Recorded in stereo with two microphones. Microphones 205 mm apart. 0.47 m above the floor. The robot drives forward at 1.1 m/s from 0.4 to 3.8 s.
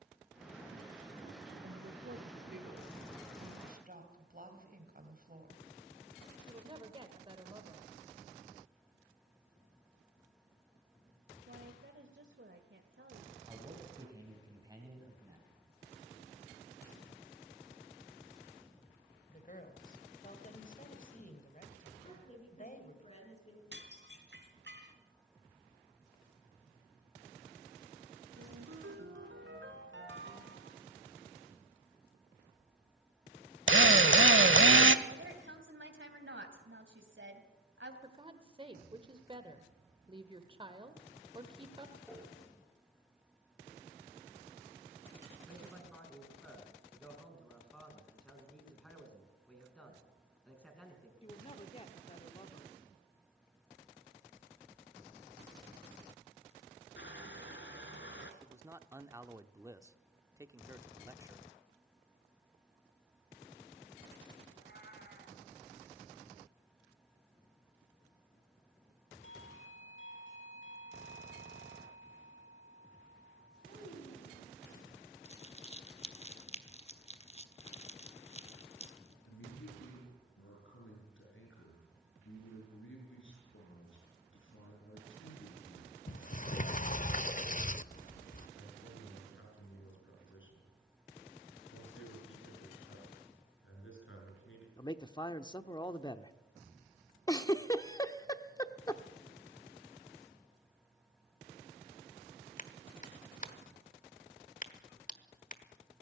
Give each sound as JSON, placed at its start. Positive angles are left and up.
{"t": 1.6, "sound": "a woman speaking", "side_deg": -60, "distance_m": 2.5}
{"t": 6.5, "sound": "a woman speaking", "side_deg": -25, "distance_m": 2.5}
{"t": 11.5, "sound": "a woman speaking", "side_deg": -65, "distance_m": 1.6}
{"t": 13.5, "sound": "a man speaking", "side_deg": -20, "distance_m": 2.5}
{"t": 19.3, "sound": "a woman speaking", "side_deg": 40, "distance_m": 2.5}
{"t": 22.0, "sound": "a woman speaking", "side_deg": 30, "distance_m": 6.0}
{"t": 23.7, "sound": "dishes clattering", "side_deg": -60, "distance_m": 2.5}
{"t": 28.4, "sound": "a ringtone", "side_deg": -75, "distance_m": 3.0}
{"t": 33.7, "sound": "a drill", "side_deg": -80, "distance_m": 0.9}
{"t": 35.0, "sound": "a woman speaking", "side_deg": -70, "distance_m": 2.5}
{"t": 38.0, "sound": "a woman speaking", "side_deg": -25, "distance_m": 1.3}
{"t": 42.1, "sound": "a piano", "side_deg": 10, "distance_m": 9.0}
{"t": 45.5, "sound": "a man speaking", "side_deg": 5, "distance_m": 5.0}
{"t": 51.2, "sound": "a woman speaking", "side_deg": 30, "distance_m": 1.2}
{"t": 57.0, "sound": "crushing", "side_deg": 65, "distance_m": 2.0}
{"t": 58.4, "sound": "a man speaking", "side_deg": -15, "distance_m": 0.7}
{"t": 64.5, "sound": "a cat meowing", "side_deg": 55, "distance_m": 3.0}
{"t": 69.2, "sound": "a doorbell", "side_deg": 75, "distance_m": 5.0}
{"t": 73.7, "sound": "a child speaking", "side_deg": 45, "distance_m": 2.5}
{"t": 75.2, "sound": "crumpling", "side_deg": 30, "distance_m": 1.4}
{"t": 79.2, "sound": "a man speaking", "side_deg": 80, "distance_m": 7.5}
{"t": 86.1, "sound": "a sliding door", "side_deg": 40, "distance_m": 0.6}
{"t": 88.6, "sound": "a man speaking", "side_deg": 75, "distance_m": 6.5}
{"t": 94.8, "sound": "a man speaking", "side_deg": 20, "distance_m": 0.8}
{"t": 97.3, "sound": "a giggle", "side_deg": 20, "distance_m": 0.8}
{"t": 102.6, "sound": "a clap", "side_deg": 40, "distance_m": 1.3}